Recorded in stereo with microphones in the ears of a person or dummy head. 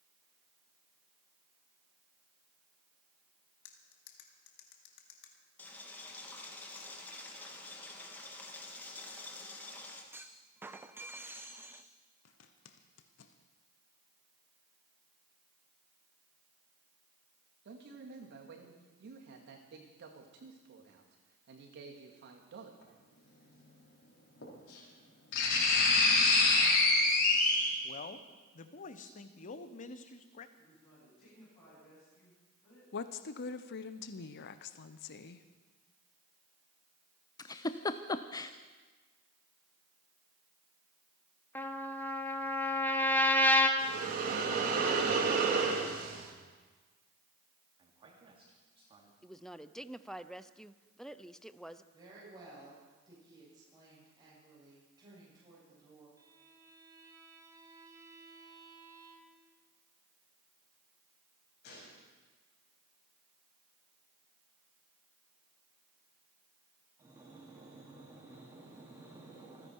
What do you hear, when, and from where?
3.6 s cutlery clinking: 65° left (ahead or behind), 2 m
5.6 s boiling: 5° left (ahead or behind), 2.5 m
10.1 s a clunk: 10° right (ahead or behind), 0.5 m
12.2 s a zipper: 80° left, 1.0 m
17.6 s a man speaking: 60° right (ahead or behind), 2 m
22.8 s writing: 75° left (ahead or behind), 5 m
27.8 s a man speaking: 45° left (ahead or behind), 0.9 m
30.6 s a woman speaking: 40° left (ahead or behind), 10 m
32.9 s a woman speaking: 60° left (ahead or behind), 0.7 m
37.4 s a giggle: 25° left (ahead or behind), 0.5 m
41.5 s a trumpet: 5° left (ahead or behind), 1.3 m
43.8 s breathing: 55° right (ahead or behind), 3 m
47.8 s a man speaking: 25° right (ahead or behind), 2.5 m
49.2 s a woman speaking: centre (ahead or behind), 0.5 m
51.9 s a woman speaking: 30° right (ahead or behind), 7.5 m
56.2 s a violin: 25° right (ahead or behind), 2.5 m
61.6 s a gunshot: 65° left (ahead or behind), 5.5 m
67.0 s breathing: 10° right (ahead or behind), 3 m